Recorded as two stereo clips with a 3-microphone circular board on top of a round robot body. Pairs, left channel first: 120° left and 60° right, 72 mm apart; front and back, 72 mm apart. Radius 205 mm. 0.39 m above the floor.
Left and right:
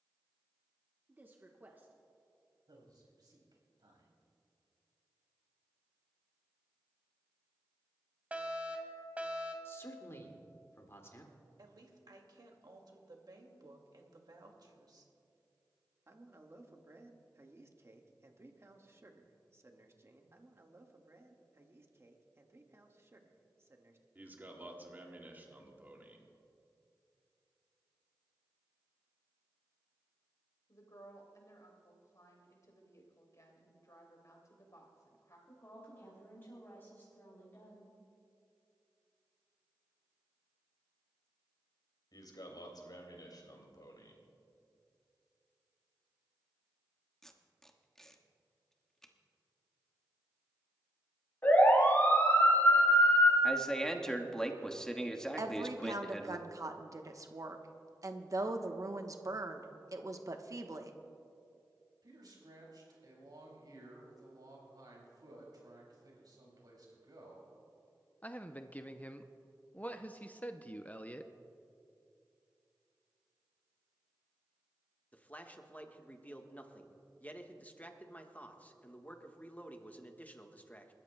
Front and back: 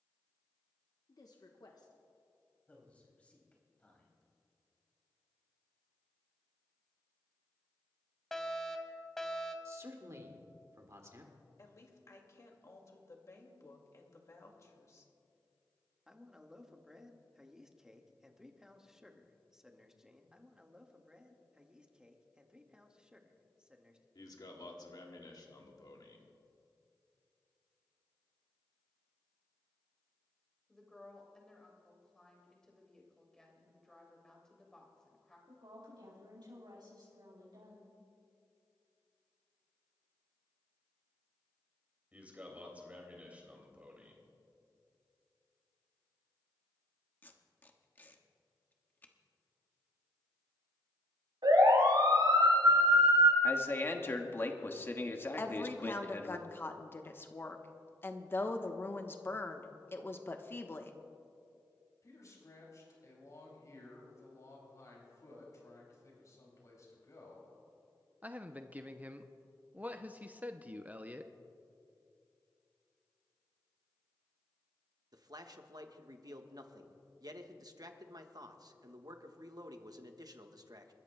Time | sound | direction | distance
1.1 | a woman speaking | straight ahead | 1.3 m
2.7 | a man speaking | 70° right | 4.5 m
8.3 | a fire alarm | 75° right | 1.7 m
9.7 | a man speaking | 155° left | 1.8 m
11.6 | a woman speaking | 45° right | 2 m
16.1 | a man speaking | 100° right | 1.6 m
20.3 | a man speaking | 105° right | 1.7 m
24.1 | a man speaking | straight ahead | 2 m
30.7 | a woman speaking | 85° left | 3.5 m
35.5 | a woman speaking | straight behind | 4.5 m
42.1 | a man speaking | 110° left | 3.5 m
47.2 | tape being pulled | 40° left | 1.4 m
51.4 | a siren | 175° right | 3.5 m
53.4 | a man speaking | 45° left | 1.5 m
55.4 | a woman speaking | 50° right | 1.2 m
62.0 | a man speaking | 40° right | 5 m
68.2 | a man speaking | 150° left | 0.8 m
75.1 | a man speaking | 175° right | 1.4 m